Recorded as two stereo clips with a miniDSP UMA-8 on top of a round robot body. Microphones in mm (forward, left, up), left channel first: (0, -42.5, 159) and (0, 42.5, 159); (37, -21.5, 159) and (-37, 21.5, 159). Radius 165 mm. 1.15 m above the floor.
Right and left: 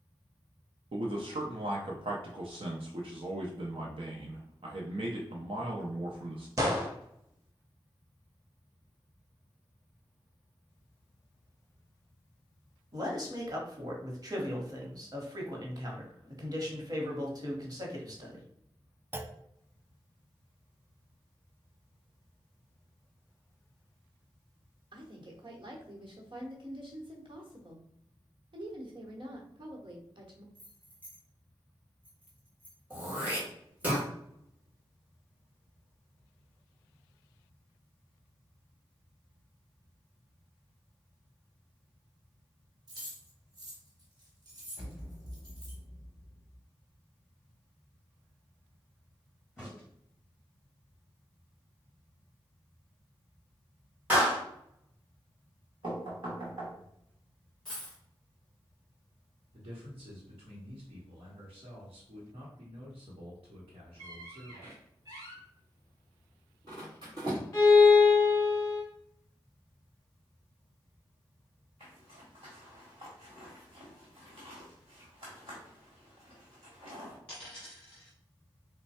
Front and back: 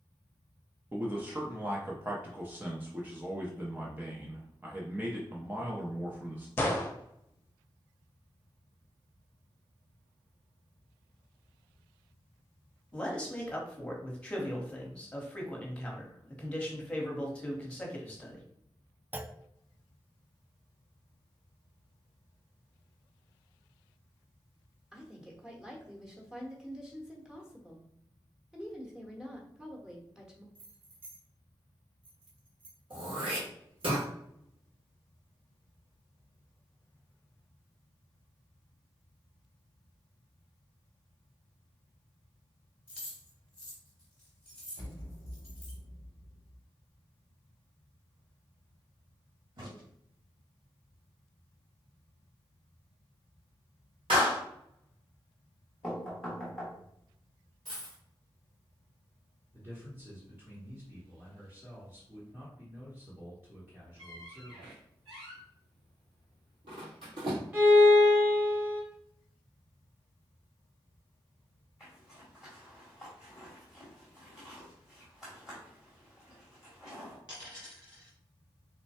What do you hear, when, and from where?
0.9 s a man speaking: 80° left, 0.6 m
6.6 s a gunshot: 35° left, 0.8 m
12.9 s a man speaking: 45° left, 1.1 m
19.1 s a clunk: 110° left, 0.5 m
24.9 s a woman speaking: 65° left, 1.1 m
30.6 s keys jangling: 160° left, 0.9 m
32.9 s throat clearing: 160° left, 1.6 m
42.9 s keys jangling: 45° left, 1.2 m
44.8 s an explosion: 5° left, 0.7 m
49.6 s a crack: 170° left, 2.0 m
54.1 s a clap: 160° left, 1.4 m
55.8 s knocking: 55° left, 0.8 m
57.6 s a dropped coin: 175° right, 0.7 m
59.5 s a man speaking: 80° left, 1.0 m
64.0 s a squeak: 135° left, 1.6 m
67.5 s a violin: 145° right, 0.6 m
71.8 s a zipper: 60° left, 1.4 m
77.3 s a dropped coin: 170° right, 1.3 m